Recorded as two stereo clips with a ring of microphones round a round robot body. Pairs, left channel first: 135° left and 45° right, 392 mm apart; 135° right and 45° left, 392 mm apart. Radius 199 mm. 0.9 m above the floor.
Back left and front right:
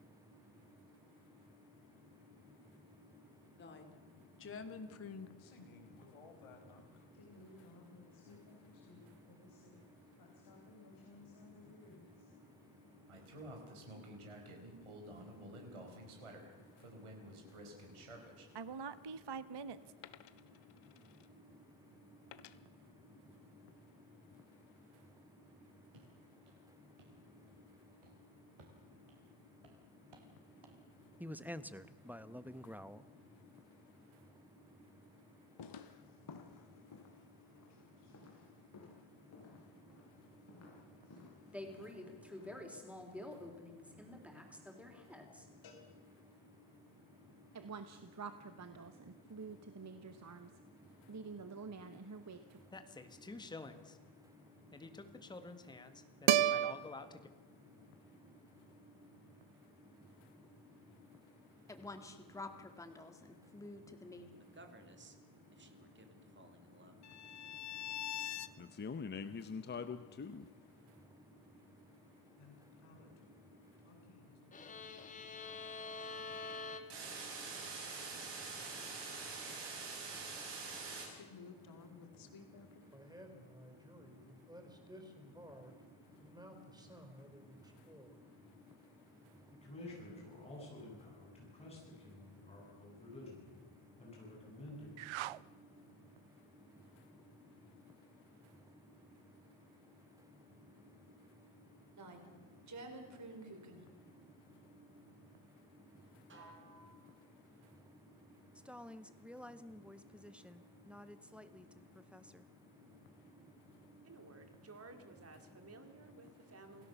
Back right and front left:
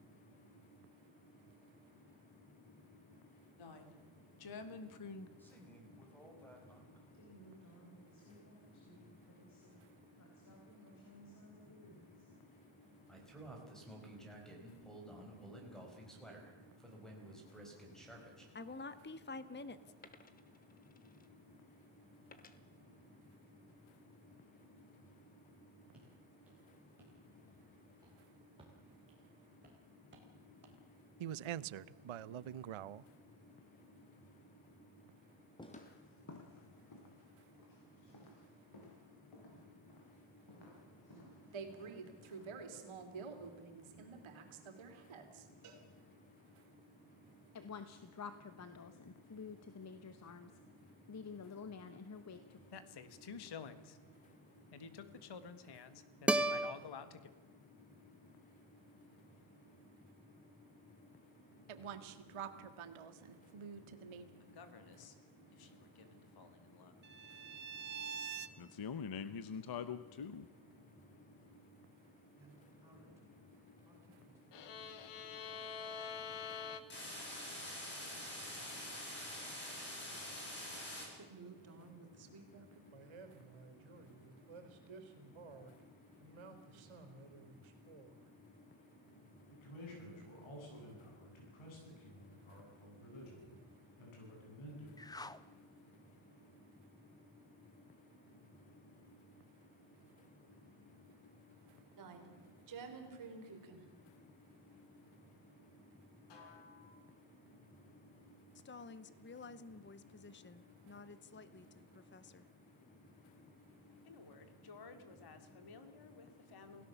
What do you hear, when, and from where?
3.6 s a woman speaking: 160° right, 3.5 m; by 5.3 s straight behind, 1.4 m
5.4 s a man speaking: 140° left, 5.5 m
7.1 s a woman speaking: 175° left, 4 m
13.1 s a man speaking: 45° right, 4.5 m
18.6 s a woman speaking: 70° right, 1.2 m
20.0 s a dropped coin: 155° left, 1.1 m
25.9 s footsteps: 45° right, 9 m; by 30.8 s straight ahead, 2.5 m
31.2 s a man speaking: 40° left, 0.7 m
35.6 s footsteps: 145° left, 1.3 m; by 42.5 s 170° right, 11.5 m
41.5 s a woman speaking: 40° left, 3.5 m
45.6 s a cowbell: 95° left, 4 m
47.5 s a woman speaking: 90° right, 1.0 m
52.7 s a man speaking: 145° right, 1.7 m
56.3 s a guitar: 40° right, 1.0 m
61.7 s a woman speaking: 50° left, 1.7 m
64.4 s a man speaking: 105° right, 2.5 m
67.0 s a violin: 100° left, 1.1 m
68.6 s a man speaking: 160° right, 0.8 m
72.4 s a man speaking: 130° left, 9.5 m
74.5 s a violin: 155° right, 1.8 m
76.9 s a hiss: 70° right, 8 m
81.2 s a woman speaking: 100° left, 3 m
82.9 s a man speaking: 35° left, 4 m
89.5 s a man speaking: 150° right, 9.5 m
95.0 s a whoosh: 55° right, 0.5 m
102.0 s a woman speaking: 5° left, 4.5 m
106.3 s a snare drum: 105° right, 4.5 m
108.5 s a woman speaking: 130° right, 0.8 m
114.0 s a woman speaking: 100° right, 2.5 m